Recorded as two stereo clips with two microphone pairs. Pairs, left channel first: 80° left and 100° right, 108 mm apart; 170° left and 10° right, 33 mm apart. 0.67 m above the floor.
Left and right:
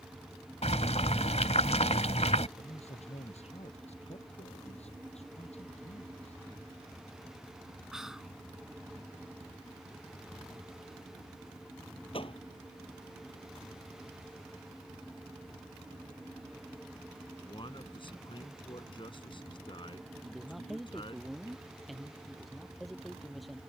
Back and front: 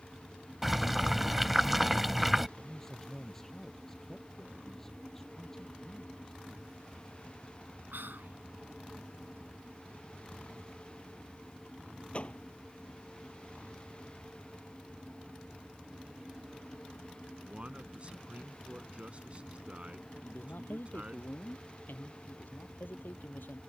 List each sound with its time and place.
0.6 s boiling: 75° left
2.6 s a man speaking: 95° left
7.9 s whispering: 15° right
12.1 s a door slam: 115° left
17.4 s a man speaking: 40° left
20.2 s a man speaking: 170° left